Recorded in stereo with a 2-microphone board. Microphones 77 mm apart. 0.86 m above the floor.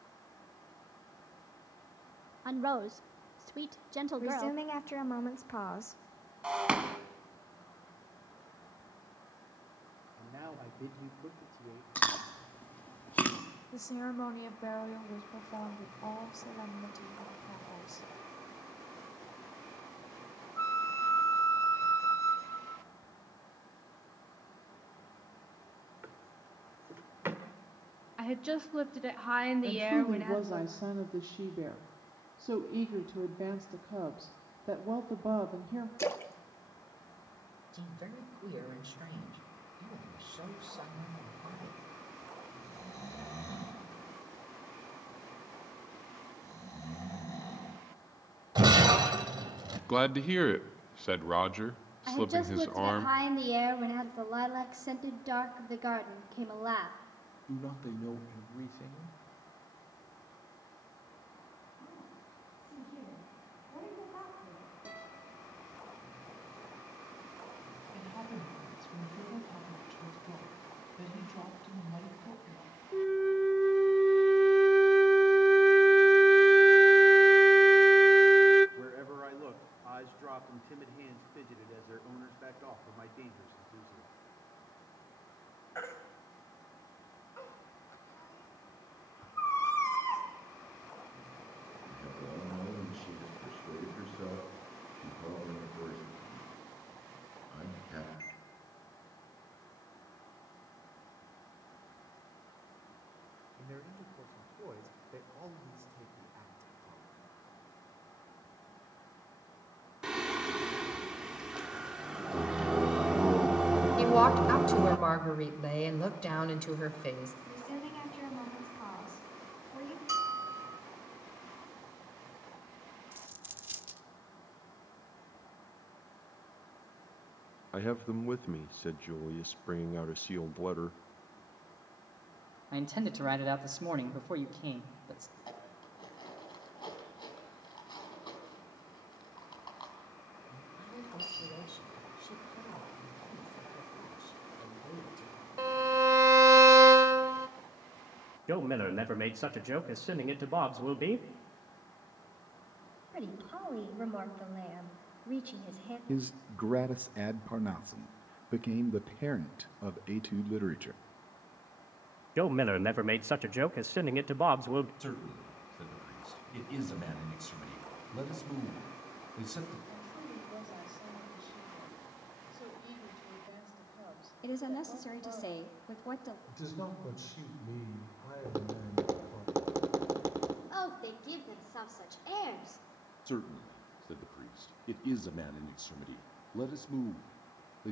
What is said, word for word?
On Rose, sweet, gentle girl. Resuming after a moment's pause. And now I bid you propitiate. The ceremony of burial was performed with all solemnity and pathos. I had just lifted it high in the and air when was I son of the she-bear, so eager to advance the cubs, that wealth above and here seemed very queer and strange. You all were so silent and quiet. Glad to hear it, said Roger, slipping his arm. I had just lifted it high in the air when out of the lilac-scented dark of the garden came a laugh. Do not they know everything? See here, what is it happening? It happened once when Hugo Puppet was drunk, that he dropped in the muddy courtyard. Wherever I looked, eyes dropped and timid hands fidgeted as their owners backed off from my dangerous enthusiasm. She has persuaded herself to follow in the first place. I'm happy. In their intercourse with toys, they always take the active part. He walked up to where Marguerite lay and looked down into her face. Resuming after a moment's pause. Were you... I have them with me, said Julius, bringing out a sealed letter. I intended to write it out this morning before you came, but... In utter desperation, she cut off a piece of her flesh and gave it to him. Joe Miller never made such a joke as sending it to Bob's will be. Pretty Polly, remarked the lamb, reaching his hand. His gratis ad parnassum became the parent of etude literature. Joe Miller never made such a joke as sending it to Bob's will be. Certainly, said the priest. It is a man in extremity. Let us move. They set the... And truly was I son of the she-bear, so eager to advance the cubs. It is unnecessary to say with what del... It does not but suit me. I am a man of the party. Oh, they give themselves such airs. Certainly, said the priest. It is a man in extremity. Let us move.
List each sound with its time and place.
2.5 s a woman speaking: 50° right (ahead or behind), 0.5 m
4.2 s a woman speaking: 35° left (ahead or behind), 0.9 m
6.4 s breaking glass: 15° right (ahead or behind), 1.7 m
10.2 s a man speaking: 50° right (ahead or behind), 2.5 m
11.9 s chewing: 25° left (ahead or behind), 2 m
13.7 s a woman speaking: 50° left (ahead or behind), 1.5 m
20.6 s a flute: 40° left (ahead or behind), 0.7 m
26.0 s a drawer: 30° right (ahead or behind), 1.7 m
28.2 s a woman speaking: 10° right (ahead or behind), 1.6 m
29.6 s a woman speaking: 60° right (ahead or behind), 1.3 m
36.0 s a splash: 40° left (ahead or behind), 1.5 m
37.7 s a man speaking: 75° right (ahead or behind), 4 m
42.6 s snoring: 40° left (ahead or behind), 7 m
48.5 s breaking glass: 70° right (ahead or behind), 2.5 m
49.9 s a man speaking: 10° left (ahead or behind), 0.8 m
52.1 s a woman speaking: 55° right (ahead or behind), 2 m
57.5 s a man speaking: 40° left (ahead or behind), 1.7 m
61.8 s a woman speaking: 25° left (ahead or behind), 9 m
64.8 s a guitar: 20° right (ahead or behind), 8.5 m
67.9 s a woman speaking: centre (ahead or behind), 5.5 m
72.9 s a flute: centre (ahead or behind), 0.6 m
78.8 s a man speaking: 30° right (ahead or behind), 2.5 m
85.8 s a baby crying: 40° left (ahead or behind), 4 m
91.9 s a man speaking: centre (ahead or behind), 9 m
98.2 s a microwave: 75° left (ahead or behind), 1.3 m
103.6 s a man speaking: 35° right (ahead or behind), 3.5 m
110.0 s singing: 10° right (ahead or behind), 1.8 m
114.0 s a woman speaking: 15° left (ahead or behind), 3.5 m
117.5 s a woman speaking: 15° left (ahead or behind), 5.5 m
120.1 s a bell: 45° right (ahead or behind), 1.1 m
123.1 s a dropped coin: 30° right (ahead or behind), 0.9 m
127.7 s a man speaking: 25° left (ahead or behind), 0.6 m
132.7 s a man speaking: 65° right (ahead or behind), 1.9 m
135.4 s dishes clattering: 90° left, 4.5 m
140.5 s a woman speaking: 70° left (ahead or behind), 3 m
145.6 s a violin: 45° right (ahead or behind), 0.9 m
148.5 s a man speaking: 45° right (ahead or behind), 1.3 m
153.1 s a woman speaking: 20° right (ahead or behind), 5 m
156.1 s a man speaking: 20° right (ahead or behind), 0.7 m
162.4 s a man speaking: 35° right (ahead or behind), 0.6 m
165.0 s a man speaking: 5° left (ahead or behind), 4 m
169.9 s a woman speaking: 75° right (ahead or behind), 4 m
174.4 s a woman speaking: 60° left (ahead or behind), 1.8 m
176.5 s a man speaking: 50° left (ahead or behind), 4 m
178.4 s tapping: 40° right (ahead or behind), 1.9 m
180.7 s a woman speaking: 55° left (ahead or behind), 3 m
183.3 s a man speaking: 75° left (ahead or behind), 1.1 m